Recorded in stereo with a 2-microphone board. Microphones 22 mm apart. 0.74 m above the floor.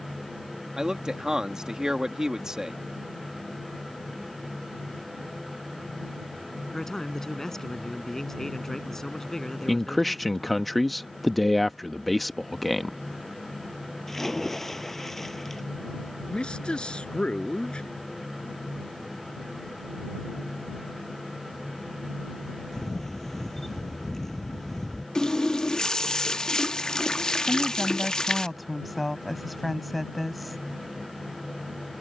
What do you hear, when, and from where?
0.8 s a man speaking: 35° right (ahead or behind)
6.7 s a man speaking: 20° left (ahead or behind)
9.7 s a man speaking: 5° left (ahead or behind)
14.1 s a splash: 10° left (ahead or behind)
16.3 s a man speaking: 45° left (ahead or behind)
22.7 s a camera shutter: 15° left (ahead or behind)
25.1 s a running tap: 35° left (ahead or behind)
27.5 s a woman speaking: 5° left (ahead or behind)